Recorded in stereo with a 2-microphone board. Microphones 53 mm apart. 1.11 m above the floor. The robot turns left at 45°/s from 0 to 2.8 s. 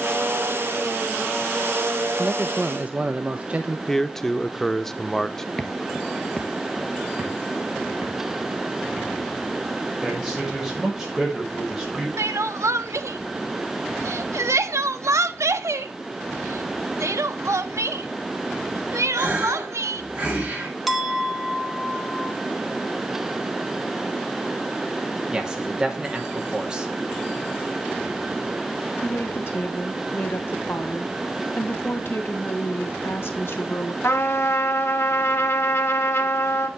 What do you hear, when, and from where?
2.2 s a man speaking: centre (ahead or behind), 0.8 m; by 3.8 s 25° right (ahead or behind), 0.8 m
3.9 s a man speaking: 5° left (ahead or behind), 0.7 m
5.6 s footsteps: 15° left (ahead or behind), 1.2 m; by 9.1 s 15° right (ahead or behind), 6 m
10.0 s a man speaking: 5° right (ahead or behind), 5.5 m
12.2 s crying: 85° right, 0.8 m
19.2 s a gasp: 20° right (ahead or behind), 5.5 m
20.9 s a clink: centre (ahead or behind), 2.5 m
25.3 s a man speaking: 15° right (ahead or behind), 2 m
29.0 s a woman speaking: 55° left (ahead or behind), 2 m
34.0 s a trumpet: 60° left (ahead or behind), 1.5 m